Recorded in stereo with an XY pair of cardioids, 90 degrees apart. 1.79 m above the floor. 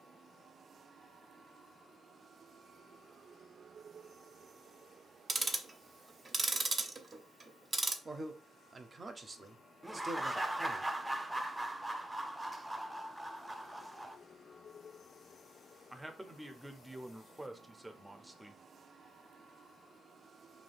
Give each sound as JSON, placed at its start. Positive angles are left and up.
{"t": 5.3, "sound": "ticking", "azimuth_deg": -30, "distance_m": 0.5}
{"t": 8.1, "sound": "a man speaking", "azimuth_deg": -30, "distance_m": 0.5}
{"t": 9.8, "sound": "laughter", "azimuth_deg": -10, "distance_m": 0.6}
{"t": 15.9, "sound": "a man speaking", "azimuth_deg": -10, "distance_m": 0.5}